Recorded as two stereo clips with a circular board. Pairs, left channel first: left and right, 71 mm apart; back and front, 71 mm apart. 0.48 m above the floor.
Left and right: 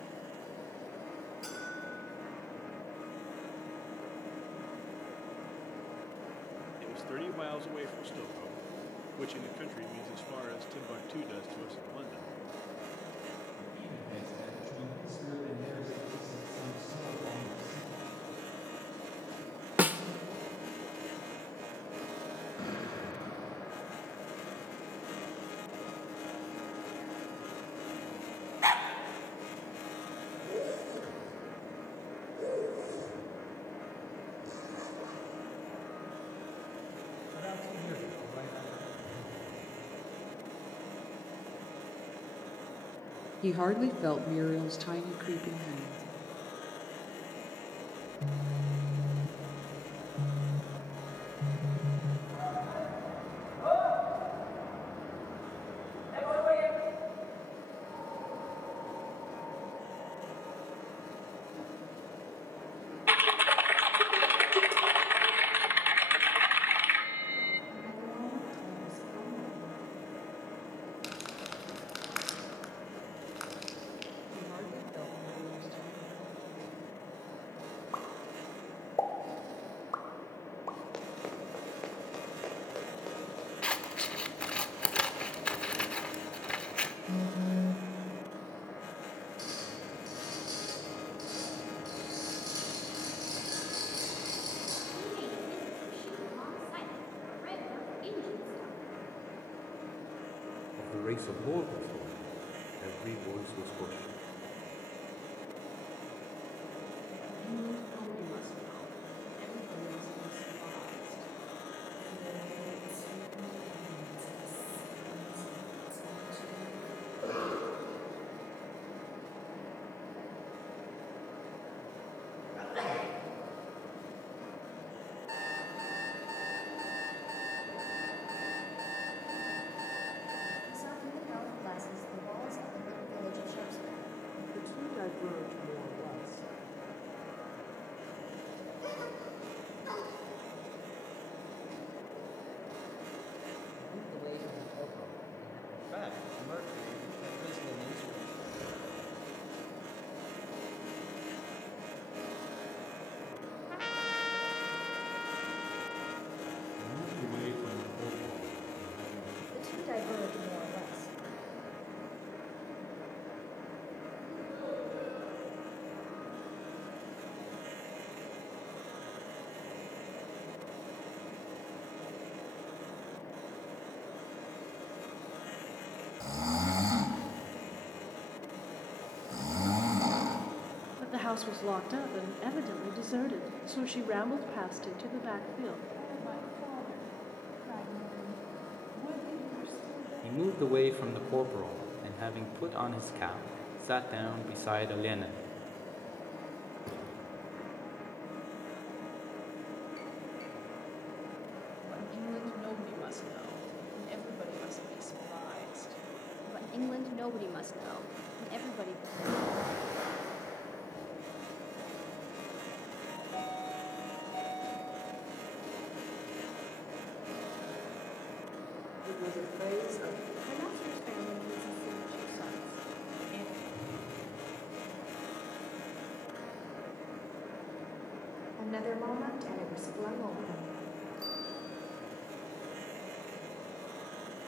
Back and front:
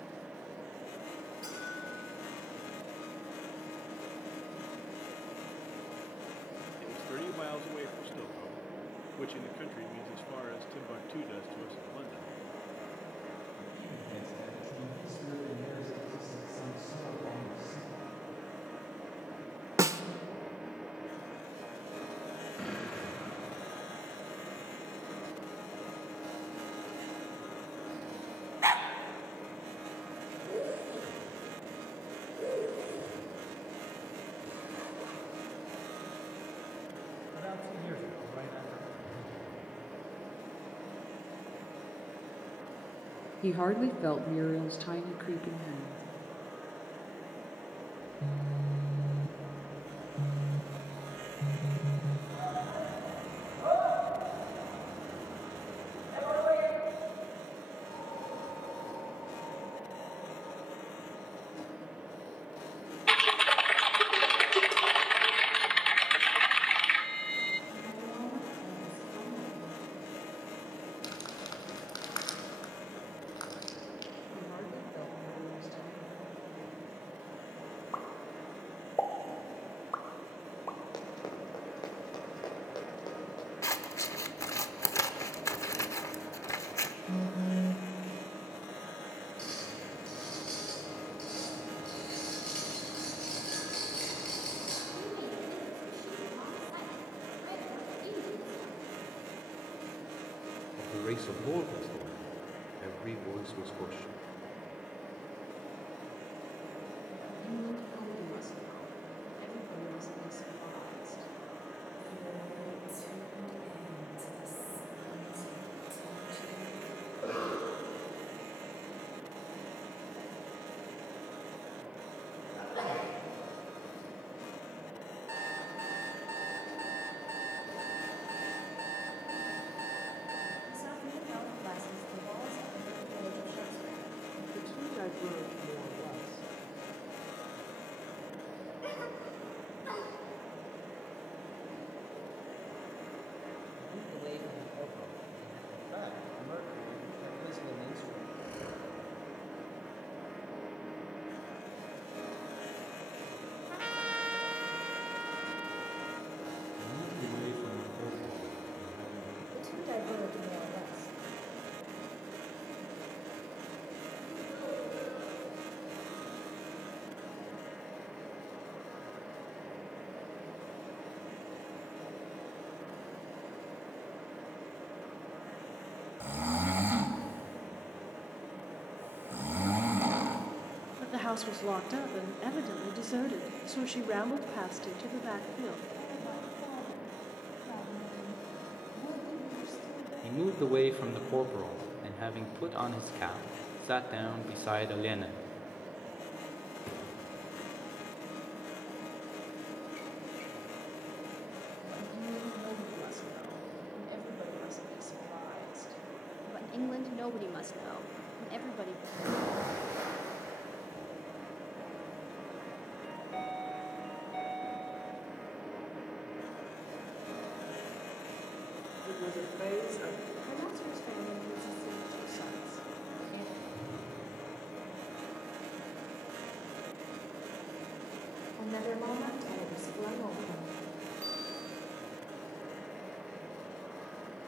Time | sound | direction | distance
1.4 | a bell | straight ahead | 10 m
6.8 | a man speaking | straight behind | 0.7 m
13.6 | a man speaking | 140° right | 3.5 m
19.8 | a snare drum | 30° right | 0.7 m
22.6 | an explosion | 100° left | 3.5 m
28.6 | a dog barking | 45° right | 1.2 m
30.4 | a zipper | 60° right | 1.4 m
37.4 | a man speaking | 55° left | 3 m
38.9 | a whoosh | 105° right | 1.4 m
43.4 | a woman speaking | 165° left | 0.7 m
48.0 | a phone buzzing | 110° right | 1.9 m
52.3 | a shout | 20° left | 4.5 m
57.8 | a whoosh | 170° right | 4 m
63.1 | typing on a keyboard | 105° right | 0.6 m
67.7 | a woman speaking | 65° right | 5 m
71.0 | crumpling | 175° right | 2.0 m
74.3 | a woman speaking | 155° right | 2.5 m
77.9 | a pop | 120° left | 1.4 m
80.9 | running footsteps | 170° left | 3 m
83.6 | scissors | 160° left | 0.8 m
87.1 | a phone buzzing | 105° left | 0.8 m
89.4 | a clink | 105° right | 7.5 m
95.0 | a woman speaking | 15° left | 6 m
100.8 | a man speaking | 110° left | 1.4 m
107.1 | a woman speaking | 160° left | 3.5 m
112.0 | a woman speaking | 85° right | 8.5 m
117.1 | a cough | 115° left | 2.5 m
122.5 | a sneeze | 170° right | 8.5 m
125.3 | an alarm clock | 50° right | 3 m
130.7 | a woman speaking | 50° left | 3 m
134.5 | a woman speaking | 115° left | 1.4 m
138.8 | a gasp | 120° left | 2.5 m
143.8 | a man speaking | 65° left | 2 m
145.7 | a man speaking | 5° right | 2.5 m
148.3 | breathing | 120° left | 3 m
153.7 | a trumpet | 20° right | 0.6 m
156.8 | a man speaking | 15° left | 3.5 m
159.5 | a woman speaking | 5° left | 1.9 m
164.2 | a child speaking | 100° right | 5 m
176.2 | snoring | 60° right | 1.0 m
181.0 | a woman speaking | 65° right | 1.0 m
186.0 | a woman speaking | 155° right | 2.5 m
190.2 | a man speaking | 55° right | 1.0 m
196.9 | a drawer | 65° right | 3.5 m
201.8 | a woman speaking | 5° right | 2.5 m
206.5 | a woman speaking | 130° left | 0.7 m
209.0 | a splash | 50° right | 9.5 m
213.0 | a chime | 95° left | 2.5 m
219.1 | a woman speaking | 100° right | 1.8 m
220.5 | a woman speaking | 155° left | 1.8 m
223.5 | a whoosh | 170° right | 5 m
228.6 | a woman speaking | 165° right | 2 m
231.2 | a bicycle bell | 115° right | 7.5 m